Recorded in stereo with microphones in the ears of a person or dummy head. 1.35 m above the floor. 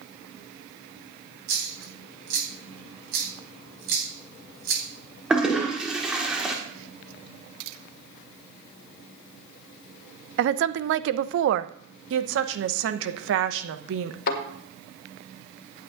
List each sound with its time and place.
1.5 s a dropped coin: 60° right (ahead or behind), 3 m
5.3 s a toilet flushing: 5° right (ahead or behind), 1.7 m
10.4 s a woman speaking: 70° right (ahead or behind), 0.5 m
12.1 s a woman speaking: 75° right (ahead or behind), 0.9 m
14.3 s a thud: 50° left (ahead or behind), 1.6 m